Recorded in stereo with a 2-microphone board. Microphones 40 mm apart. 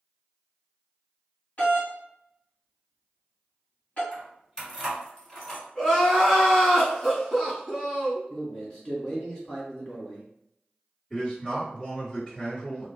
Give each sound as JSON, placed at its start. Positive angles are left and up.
{"t": 1.6, "sound": "a doorbell", "side_deg": 45, "distance_m": 1.9}
{"t": 4.1, "sound": "keys jangling", "side_deg": 20, "distance_m": 1.5}
{"t": 5.8, "sound": "crying", "side_deg": 5, "distance_m": 1.4}
{"t": 8.3, "sound": "a man speaking", "side_deg": 20, "distance_m": 1.6}
{"t": 11.1, "sound": "a man speaking", "side_deg": 30, "distance_m": 1.9}